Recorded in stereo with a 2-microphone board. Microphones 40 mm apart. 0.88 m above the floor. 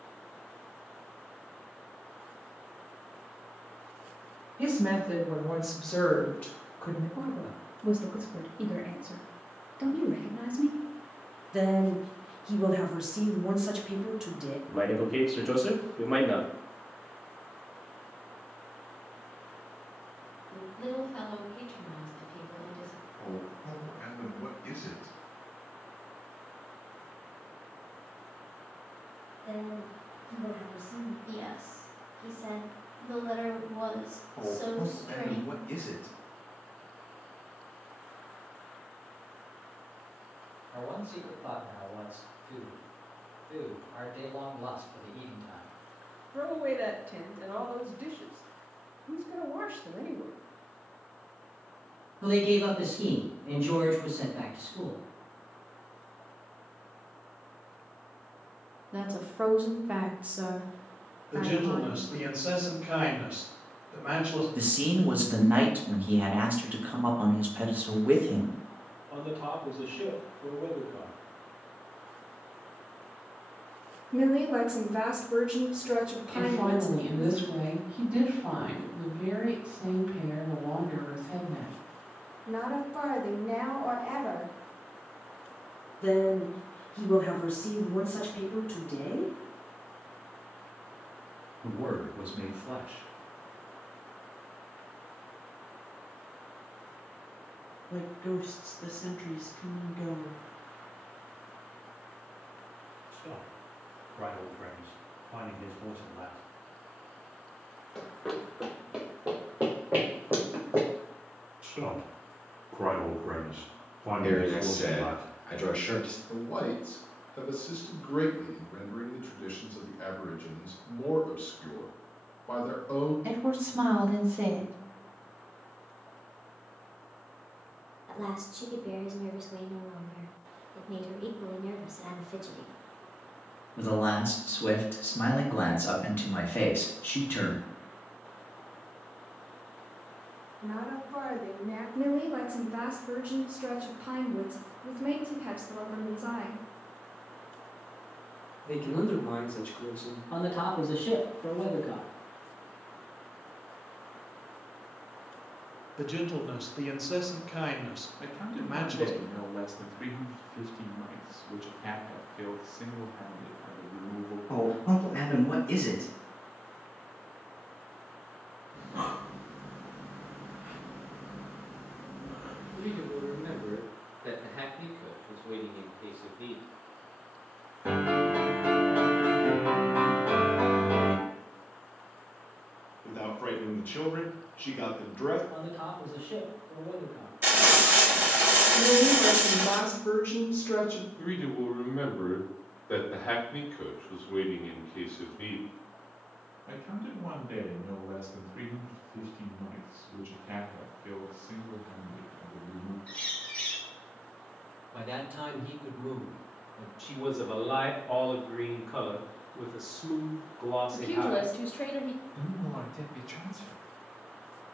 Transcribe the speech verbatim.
His method, when once observed, could never was the whispered, eager answer. "Don't you recognize me?" Then he will have received one such paper today. Might indicate, Sir Joseph? We might not. The little fellow patronized the paper in dis- Oh, oh, Alan, what is it? Then he will have received. Yes, he said the letter was Oh, so oh, Alan, strange. what is it? Our one secret thought now was food. Food, our day-long lust for the eating time. Throw away that tent and all those dishes. Who's gonna wash them anyway? So they gave up the scheme, and George was sent back to school. That's a frozen fact, sir. The Fact gentleness, find. the incessant kindness, the matchless. The scene was the night when he had asked her to come up on his pedestal with him. On the top was a ship for a weathercock. Millie, like some vast virgin stretch of pine And finally, woods. in this way, he did find the very same pair the wanderers had met. Not a farthing now or ever. Then he will have received one such paper today? The Word was made flesh. Like ghosts, the centuries come and go. Stop, cried old Grange, finding his voice at last. Stop, cried old Grange, finding Aaron, his voice at last. I draw a sharp distinction. The whites have assisted greatly in rendering the traditions of the Aborigines more obscure by their own. Edward smiled and said, at last she could bear his nervous way no longer. It made her equally nervous and fidgety. With a last, swift, smiling glance up into my face, she turned. Not a farthing now. Millie, like some vast virgin stretch of pine woods, was made to catch the lumberman's eye. They can undermine such closing. On the top was a ship for a weathercock. The gentleness, the incessant kindness. I counted one day no less than three hundred fifty mice which a cat had killed single-handed at the removal. Oh, Uncle Adam, what is it? The reader will remember that the hackney coach was waiting in case of need. Without frightening the children, she got them dressed. On the top was a ship for a weathercock. Millie, like some vast virgin stretch of. The reader will remember that the hackney coach was waiting in case of need. I counted one day no less than three hundred fifty mice which a cat had killed single-handed at the removal. By that time he could move, but she was of a light olive green color with a smooth, glossy hide. Pugilist whose trainer he. Do you know our tech be transferred?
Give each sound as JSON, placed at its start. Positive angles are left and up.
{"t": 4.6, "sound": "a woman speaking", "side_deg": -55, "distance_m": 1.1}
{"t": 7.2, "sound": "a woman speaking", "side_deg": -35, "distance_m": 0.7}
{"t": 11.5, "sound": "a woman speaking", "side_deg": -15, "distance_m": 0.6}
{"t": 14.7, "sound": "a man speaking", "side_deg": 0, "distance_m": 0.8}
{"t": 20.5, "sound": "a woman speaking", "side_deg": 30, "distance_m": 1.1}
{"t": 23.2, "sound": "a man speaking", "side_deg": 55, "distance_m": 1.1}
{"t": 29.4, "sound": "a woman speaking", "side_deg": -40, "distance_m": 1.5}
{"t": 31.2, "sound": "a woman speaking", "side_deg": -65, "distance_m": 1.6}
{"t": 34.4, "sound": "a man speaking", "side_deg": 50, "distance_m": 0.7}
{"t": 40.7, "sound": "a man speaking", "side_deg": -60, "distance_m": 1.7}
{"t": 46.3, "sound": "a woman speaking", "side_deg": -50, "distance_m": 0.8}
{"t": 52.2, "sound": "a man speaking", "side_deg": -60, "distance_m": 1.4}
{"t": 58.9, "sound": "a woman speaking", "side_deg": -35, "distance_m": 0.6}
{"t": 61.3, "sound": "a man speaking", "side_deg": -50, "distance_m": 1.3}
{"t": 64.5, "sound": "a man speaking", "side_deg": -45, "distance_m": 0.6}
{"t": 69.1, "sound": "a man speaking", "side_deg": -55, "distance_m": 1.4}
{"t": 74.1, "sound": "a woman speaking", "side_deg": -25, "distance_m": 1.2}
{"t": 76.3, "sound": "a woman speaking", "side_deg": -35, "distance_m": 1.5}
{"t": 82.5, "sound": "a woman speaking", "side_deg": -30, "distance_m": 1.0}
{"t": 86.0, "sound": "a woman speaking", "side_deg": 50, "distance_m": 1.0}
{"t": 91.6, "sound": "a man speaking", "side_deg": -60, "distance_m": 1.7}
{"t": 97.9, "sound": "a woman speaking", "side_deg": 65, "distance_m": 0.8}
{"t": 103.1, "sound": "a man speaking", "side_deg": -70, "distance_m": 1.8}
{"t": 108.0, "sound": "running footsteps", "side_deg": 20, "distance_m": 0.9}
{"t": 111.6, "sound": "a man speaking", "side_deg": -35, "distance_m": 0.6}
{"t": 114.2, "sound": "a man speaking", "side_deg": 25, "distance_m": 0.7}
{"t": 116.3, "sound": "a man speaking", "side_deg": 45, "distance_m": 1.0}
{"t": 123.2, "sound": "a woman speaking", "side_deg": -55, "distance_m": 0.8}
{"t": 128.1, "sound": "a woman speaking", "side_deg": -15, "distance_m": 0.9}
{"t": 133.8, "sound": "a man speaking", "side_deg": 55, "distance_m": 0.9}
{"t": 140.6, "sound": "a woman speaking", "side_deg": -65, "distance_m": 1.8}
{"t": 141.9, "sound": "a woman speaking", "side_deg": -40, "distance_m": 0.5}
{"t": 148.7, "sound": "a man speaking", "side_deg": 40, "distance_m": 1.1}
{"t": 150.3, "sound": "a man speaking", "side_deg": 50, "distance_m": 1.6}
{"t": 156.0, "sound": "a man speaking", "side_deg": -5, "distance_m": 0.6}
{"t": 158.2, "sound": "a man speaking", "side_deg": -10, "distance_m": 0.7}
{"t": 164.5, "sound": "a man speaking", "side_deg": 70, "distance_m": 1.0}
{"t": 168.7, "sound": "breathing", "side_deg": -65, "distance_m": 1.7}
{"t": 172.8, "sound": "a man speaking", "side_deg": -75, "distance_m": 2.0}
{"t": 177.8, "sound": "a piano", "side_deg": -60, "distance_m": 1.3}
{"t": 183.0, "sound": "a man speaking", "side_deg": 45, "distance_m": 0.8}
{"t": 185.5, "sound": "a man speaking", "side_deg": -60, "distance_m": 1.7}
{"t": 187.4, "sound": "frying", "side_deg": -65, "distance_m": 1.6}
{"t": 188.8, "sound": "a woman speaking", "side_deg": 55, "distance_m": 0.9}
{"t": 191.2, "sound": "a man speaking", "side_deg": 55, "distance_m": 1.1}
{"t": 196.7, "sound": "a man speaking", "side_deg": -75, "distance_m": 1.4}
{"t": 203.1, "sound": "a bird", "side_deg": 35, "distance_m": 1.2}
{"t": 204.9, "sound": "a man speaking", "side_deg": -45, "distance_m": 0.9}
{"t": 207.0, "sound": "a man speaking", "side_deg": -5, "distance_m": 0.6}
{"t": 210.9, "sound": "a woman speaking", "side_deg": 40, "distance_m": 0.6}
{"t": 212.3, "sound": "a man speaking", "side_deg": 0, "distance_m": 0.8}